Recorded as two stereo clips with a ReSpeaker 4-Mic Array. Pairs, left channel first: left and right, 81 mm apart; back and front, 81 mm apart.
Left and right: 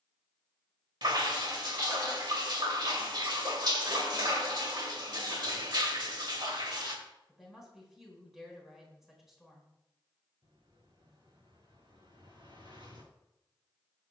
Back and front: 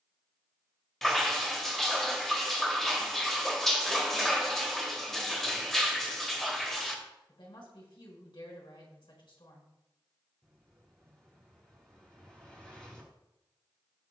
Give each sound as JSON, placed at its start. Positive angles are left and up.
{"t": 1.0, "sound": "dripping", "azimuth_deg": -95, "distance_m": 2.0}
{"t": 7.3, "sound": "a woman speaking", "azimuth_deg": -175, "distance_m": 4.0}
{"t": 10.4, "sound": "an explosion", "azimuth_deg": -100, "distance_m": 5.5}